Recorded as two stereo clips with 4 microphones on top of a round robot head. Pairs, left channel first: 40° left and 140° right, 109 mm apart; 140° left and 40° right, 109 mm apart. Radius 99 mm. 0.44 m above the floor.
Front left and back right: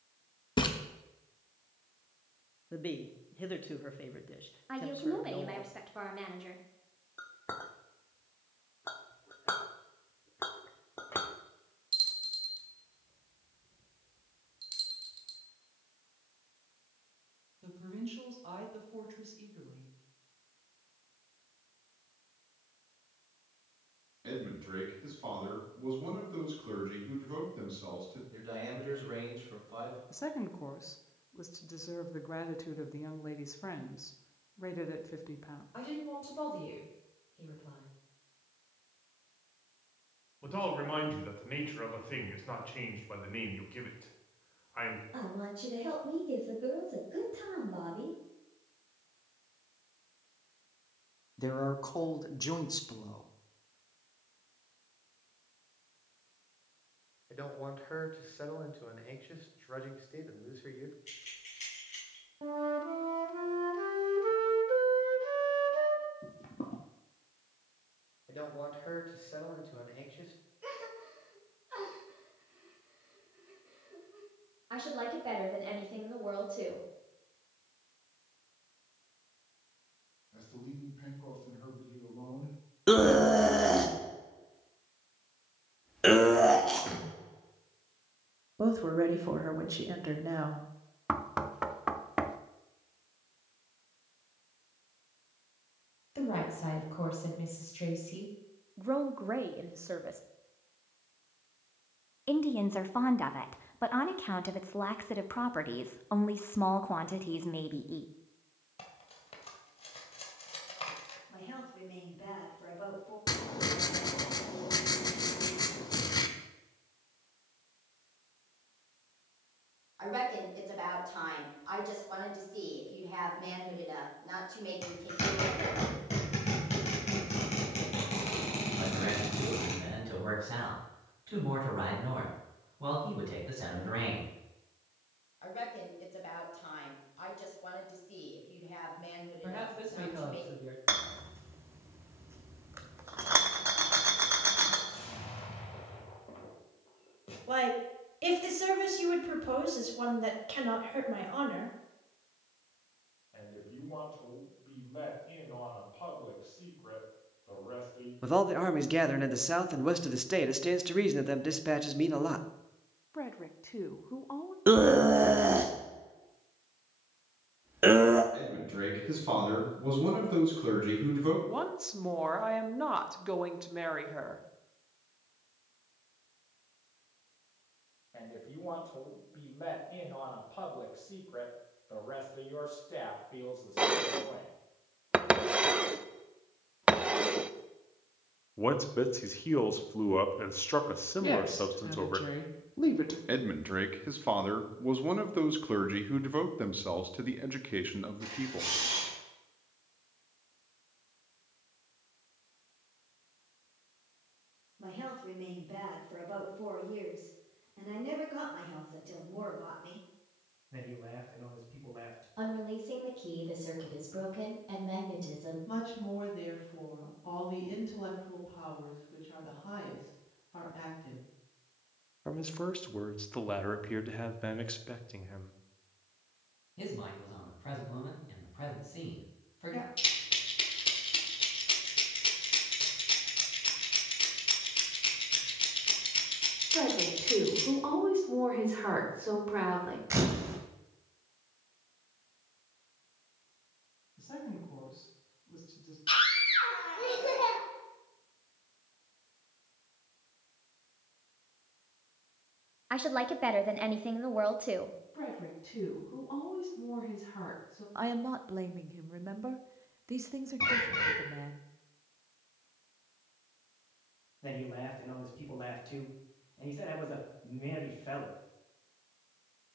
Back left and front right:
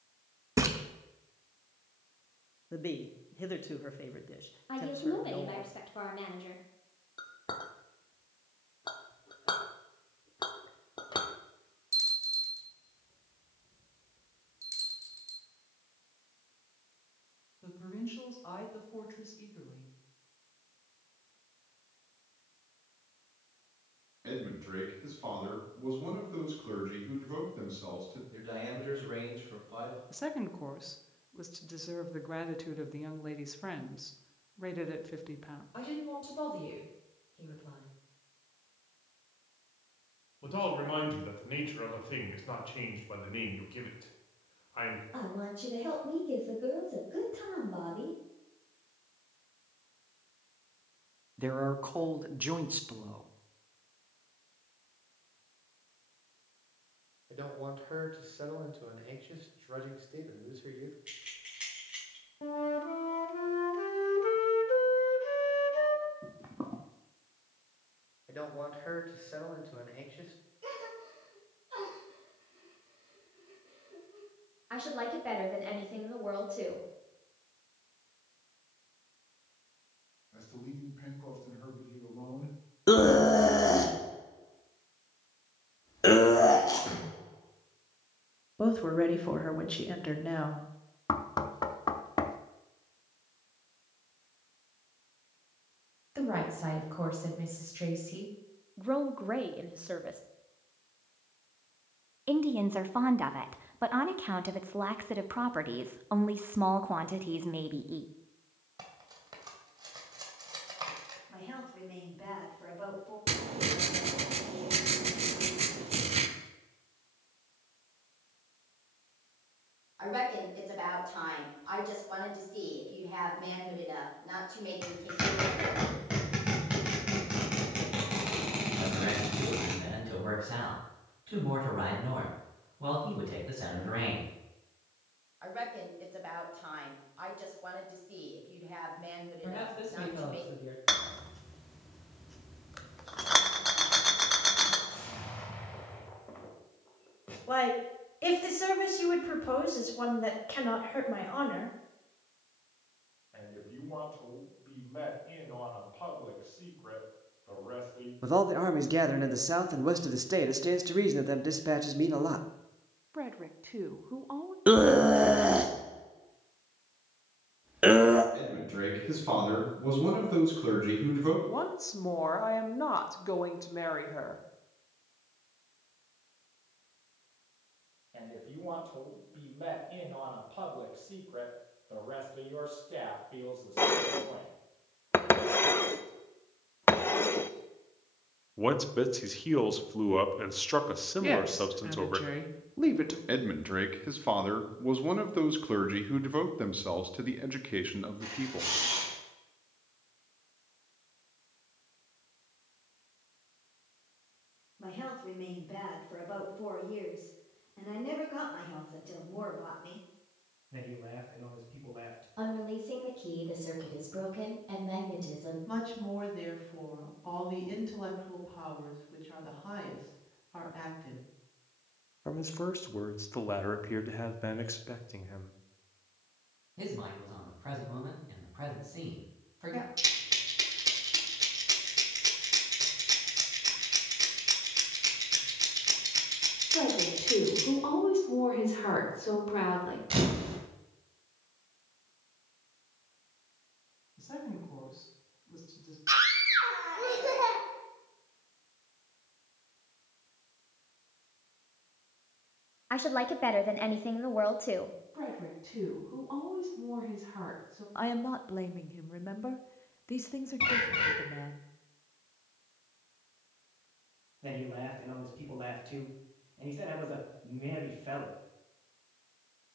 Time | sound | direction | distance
0.6 | a splash | 10° left | 1.0 m
2.7 | a man speaking | 100° left | 0.8 m
4.7 | a woman speaking | 135° left | 1.0 m
7.2 | a clink | 105° left | 0.9 m
11.9 | a bell | 100° right | 1.3 m
17.6 | a woman speaking | 155° right | 2 m
24.2 | a man speaking | 95° right | 4.5 m
28.3 | a man speaking | 90° right | 5 m
30.1 | a woman speaking | 50° left | 0.9 m
35.7 | a woman speaking | 100° left | 3 m
40.4 | a man speaking | 115° left | 2.5 m
45.1 | a woman speaking | 110° right | 3.5 m
51.4 | a man speaking | 25° left | 0.9 m
57.3 | a man speaking | 35° right | 1.7 m
61.1 | keys jangling | 40° left | 3.5 m
62.4 | a flute | 170° left | 0.8 m
66.2 | footsteps | 35° left | 0.9 m
68.3 | a man speaking | 65° left | 2.5 m
70.6 | a gasp | 65° right | 3 m
74.7 | a woman speaking | 115° right | 2 m
80.3 | a man speaking | 75° left | 3 m
82.9 | a scream | 125° left | 1.1 m
88.6 | a woman speaking | 145° right | 1.0 m
91.1 | knocking | 140° left | 0.7 m
96.2 | a woman speaking | 25° left | 3 m
98.8 | a woman speaking | 105° right | 0.8 m
102.3 | a woman speaking | straight ahead | 0.7 m
108.8 | cutlery clinking | 15° left | 1.5 m
111.3 | a woman speaking | 40° left | 4.5 m
113.3 | writing | 15° right | 0.7 m
120.0 | a woman speaking | 90° right | 5 m
124.8 | a zipper | 40° left | 3 m
128.8 | a man speaking | 80° right | 4.5 m
135.4 | a woman speaking | 35° left | 2.5 m
139.4 | a man speaking | 150° left | 2.5 m
140.9 | a rattle | 125° right | 1.4 m
144.9 | an explosion | 65° left | 1.7 m
147.5 | a woman speaking | 150° right | 2 m
153.3 | a man speaking | 70° left | 4.5 m
158.2 | a man speaking | 60° right | 0.8 m
163.1 | a woman speaking | 5° left | 0.7 m
164.7 | a scream | 100° right | 0.9 m
168.3 | a man speaking | 100° right | 4 m
171.5 | a woman speaking | 140° left | 1.0 m
178.1 | a man speaking | 20° right | 3.5 m
183.8 | dishes clattering | 160° left | 0.5 m
188.6 | a man speaking | 50° left | 0.8 m
191.2 | a woman speaking | 40° left | 1.2 m
193.3 | a man speaking | 95° right | 0.9 m
198.2 | a camera shutter | 95° right | 4.5 m
204.8 | a woman speaking | 155° right | 3 m
210.7 | a man speaking | 80° right | 4.5 m
212.4 | a woman speaking | 90° right | 3 m
215.7 | a woman speaking | 55° left | 4.5 m
222.2 | a man speaking | 110° left | 0.8 m
226.8 | a man speaking | 20° left | 3.5 m
230.0 | a rattle | 10° left | 1.3 m
236.7 | a woman speaking | 150° left | 2.5 m
240.1 | a camera shutter | 75° right | 1.5 m
244.2 | a woman speaking | 85° left | 4 m
246.1 | a scream | 15° left | 2 m
252.9 | a woman speaking | 165° left | 0.7 m
255.1 | a woman speaking | 15° left | 5.5 m
257.9 | a woman speaking | 175° right | 0.8 m
260.6 | a bird | 100° left | 1.1 m
264.4 | a man speaking | 5° right | 4 m